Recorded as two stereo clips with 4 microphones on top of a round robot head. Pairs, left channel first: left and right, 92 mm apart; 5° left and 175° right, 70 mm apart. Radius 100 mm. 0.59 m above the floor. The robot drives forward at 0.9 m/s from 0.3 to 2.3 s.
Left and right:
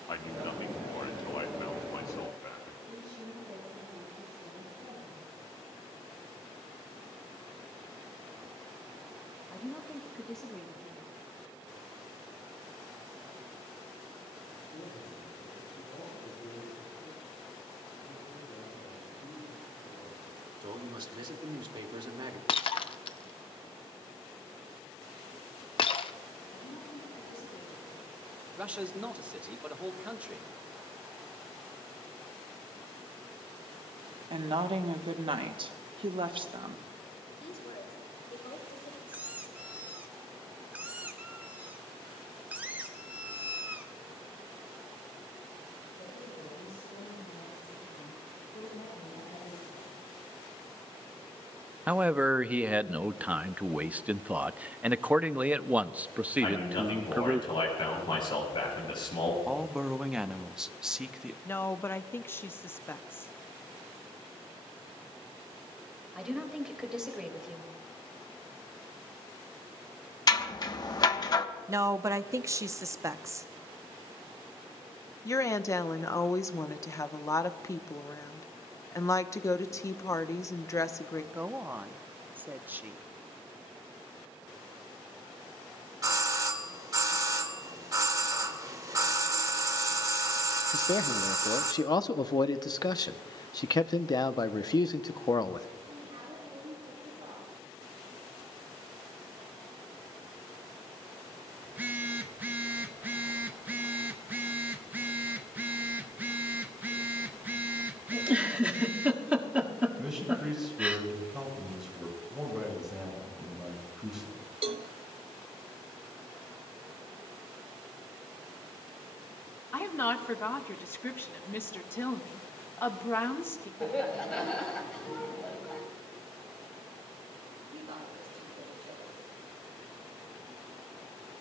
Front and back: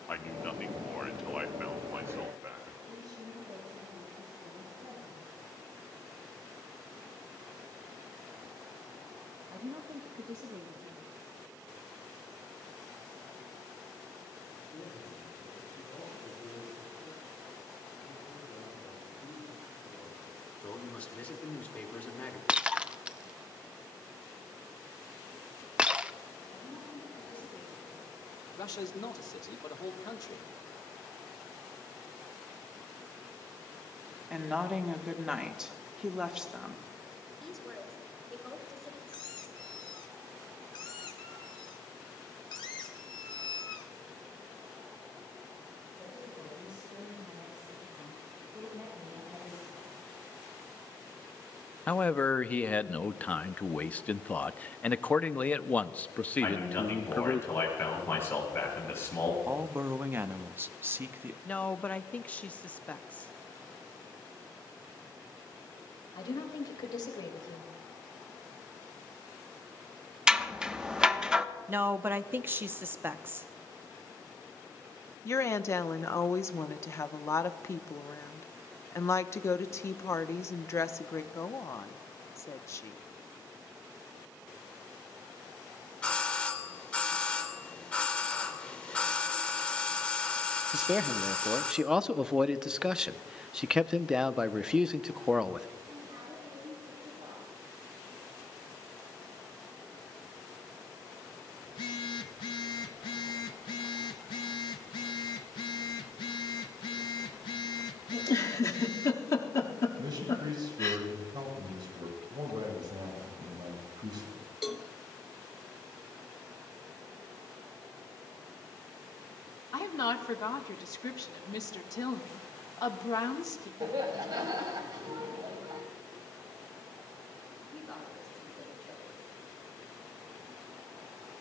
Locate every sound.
0.1 s a man speaking: 60° left, 1.4 m; by 2.8 s 140° left, 1.7 m
2.9 s a woman speaking: 170° right, 10 m
9.5 s a woman speaking: 170° left, 1.3 m
14.5 s a man speaking: 70° left, 9.5 m
20.6 s a man speaking: 60° right, 2 m
22.5 s breaking glass: 110° left, 0.7 m
26.5 s a woman speaking: 70° left, 7 m
28.6 s a man speaking: 15° right, 1.3 m
34.3 s a woman speaking: 95° right, 1.2 m
37.2 s a woman speaking: 90° left, 3.5 m
39.1 s a squeak: 20° right, 0.7 m
46.0 s a woman speaking: 110° left, 6.5 m
51.9 s a man speaking: 35° right, 0.6 m
56.4 s a man speaking: 60° left, 6.5 m
59.5 s a man speaking: 165° right, 0.8 m
61.5 s a woman speaking: 55° left, 0.6 m
66.2 s a woman speaking: 10° right, 3.5 m
70.3 s scissors: 110° left, 1.0 m
71.7 s a woman speaking: 130° right, 0.8 m
75.2 s a woman speaking: 45° left, 0.9 m
81.3 s a woman speaking: 25° right, 0.8 m
86.0 s a doorbell: 60° right, 1.7 m
90.7 s a man speaking: 110° left, 0.7 m
95.9 s a woman speaking: 140° right, 8 m
101.7 s a phone buzzing: 20° right, 0.5 m
108.1 s a giggle: 20° right, 1.7 m
110.0 s a man speaking: 175° right, 6 m
114.6 s a cowbell: 85° right, 0.6 m
119.7 s a woman speaking: 25° left, 1.4 m
123.8 s laughter: 170° left, 4.5 m
127.7 s a woman speaking: 75° right, 6 m